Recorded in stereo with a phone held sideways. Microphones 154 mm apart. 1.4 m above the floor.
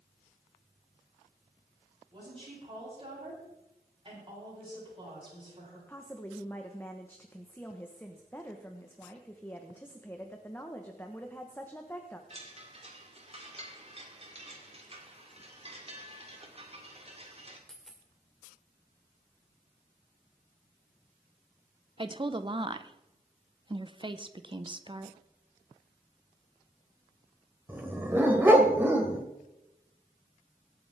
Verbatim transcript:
Wasn't she Paul's daughter? And all this applause was for her. Possibly he might have managed to conceal his sins better from his wife if he had anticipated that the knowledge of them would have had such an effect on him. I told a lie, and her face became scarlet.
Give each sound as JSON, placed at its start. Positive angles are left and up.
{"t": 2.1, "sound": "a woman speaking", "side_deg": -35, "distance_m": 9.0}
{"t": 5.9, "sound": "a woman speaking", "side_deg": 15, "distance_m": 1.1}
{"t": 12.3, "sound": "a chime", "side_deg": -40, "distance_m": 2.0}
{"t": 17.7, "sound": "a dropped coin", "side_deg": 5, "distance_m": 2.0}
{"t": 22.0, "sound": "a woman speaking", "side_deg": -30, "distance_m": 0.7}
{"t": 27.7, "sound": "a dog barking", "side_deg": -15, "distance_m": 1.6}